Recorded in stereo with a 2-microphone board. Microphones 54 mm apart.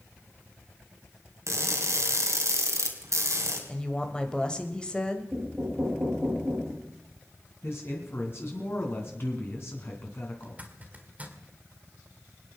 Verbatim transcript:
And you want my blessing, he said? This inference is more or less dubious and hypothetical.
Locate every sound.
1.5 s crushing: 65° right (ahead or behind), 2.5 m
3.7 s a woman speaking: 15° left (ahead or behind), 1.9 m
5.3 s knocking: 15° right (ahead or behind), 9.5 m
7.6 s a man speaking: 45° left (ahead or behind), 3 m
10.4 s a zipper: 30° right (ahead or behind), 2.5 m